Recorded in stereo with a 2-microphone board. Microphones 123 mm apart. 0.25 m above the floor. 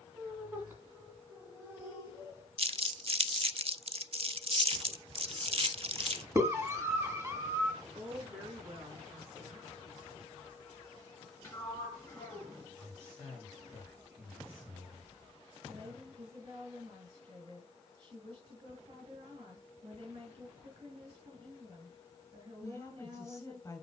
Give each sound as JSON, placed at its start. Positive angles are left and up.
{"t": 0.2, "sound": "laughter", "side_deg": -25, "distance_m": 1.7}
{"t": 2.6, "sound": "crumpling", "side_deg": -50, "distance_m": 0.6}
{"t": 6.3, "sound": "a scream", "side_deg": -20, "distance_m": 2.0}
{"t": 8.0, "sound": "a woman speaking", "side_deg": -55, "distance_m": 2.5}
{"t": 11.4, "sound": "a sliding door", "side_deg": 20, "distance_m": 4.0}
{"t": 12.8, "sound": "a man speaking", "side_deg": 10, "distance_m": 4.5}
{"t": 15.7, "sound": "a woman speaking", "side_deg": -55, "distance_m": 2.5}
{"t": 22.6, "sound": "a woman speaking", "side_deg": 25, "distance_m": 1.6}